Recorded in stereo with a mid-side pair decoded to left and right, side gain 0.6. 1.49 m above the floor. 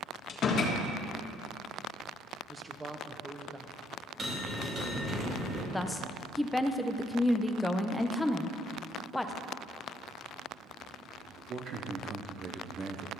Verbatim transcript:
Mister Bachman, hurry it up. Thus, he benefited the community going and coming. What? What have been contemplated today?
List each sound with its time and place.
0.3 s a door slam: 45° left, 1.6 m
2.5 s a man speaking: 15° right, 0.9 m
4.2 s a bell: 25° right, 2.5 m
5.7 s a woman speaking: 10° left, 0.8 m
11.5 s a man speaking: 40° right, 0.9 m